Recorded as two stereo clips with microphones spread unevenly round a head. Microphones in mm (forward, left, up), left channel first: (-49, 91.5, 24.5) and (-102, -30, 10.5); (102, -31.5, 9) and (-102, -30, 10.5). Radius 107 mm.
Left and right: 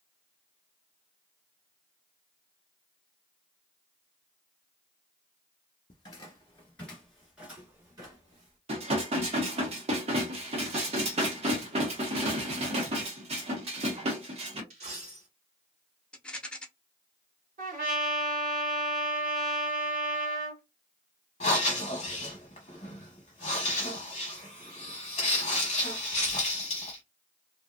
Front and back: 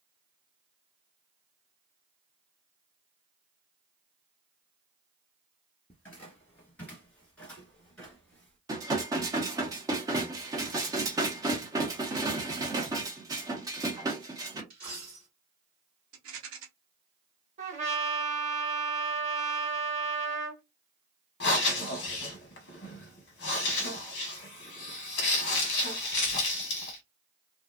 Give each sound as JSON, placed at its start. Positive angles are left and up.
{"t": 5.9, "sound": "footsteps", "azimuth_deg": 80, "distance_m": 1.9}
{"t": 8.7, "sound": "dishes clattering", "azimuth_deg": -115, "distance_m": 0.9}
{"t": 14.7, "sound": "a dropped coin", "azimuth_deg": -130, "distance_m": 1.6}
{"t": 16.1, "sound": "a rattle", "azimuth_deg": 150, "distance_m": 0.8}
{"t": 17.6, "sound": "a trumpet", "azimuth_deg": -130, "distance_m": 1.4}
{"t": 21.4, "sound": "breathing", "azimuth_deg": 25, "distance_m": 0.8}